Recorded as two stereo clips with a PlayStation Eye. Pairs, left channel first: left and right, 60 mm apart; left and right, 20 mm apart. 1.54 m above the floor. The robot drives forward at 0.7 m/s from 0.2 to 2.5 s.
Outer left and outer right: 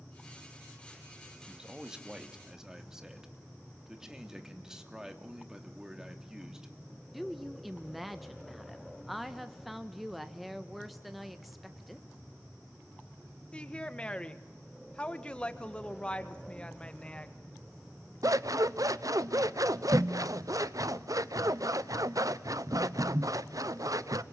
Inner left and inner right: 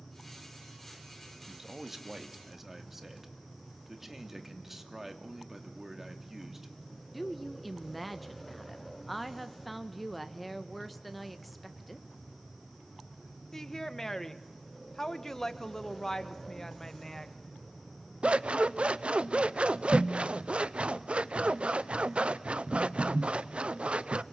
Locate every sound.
1.5 s a man speaking: 15° right (ahead or behind), 1.8 m; by 6.7 s 10° right (ahead or behind), 2.5 m
7.1 s a woman speaking: centre (ahead or behind), 1.2 m
13.5 s a woman speaking: 20° left (ahead or behind), 1.6 m
18.2 s scissors: 70° right (ahead or behind), 0.7 m